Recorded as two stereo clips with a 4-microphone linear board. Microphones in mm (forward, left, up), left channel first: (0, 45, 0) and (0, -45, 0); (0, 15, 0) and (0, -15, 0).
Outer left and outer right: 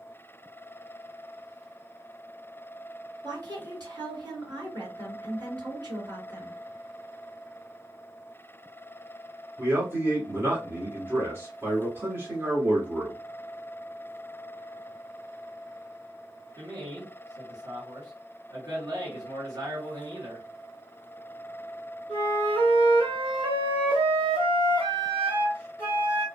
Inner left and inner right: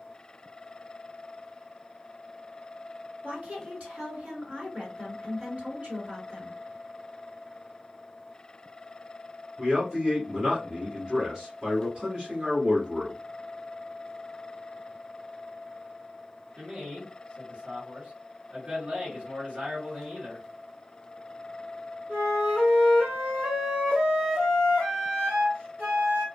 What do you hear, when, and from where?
3.2 s a woman speaking: 45° right (ahead or behind), 2.0 m
9.6 s a man speaking: 25° right (ahead or behind), 1.2 m
16.6 s a man speaking: 45° right (ahead or behind), 1.8 m
22.1 s a flute: 70° right (ahead or behind), 2 m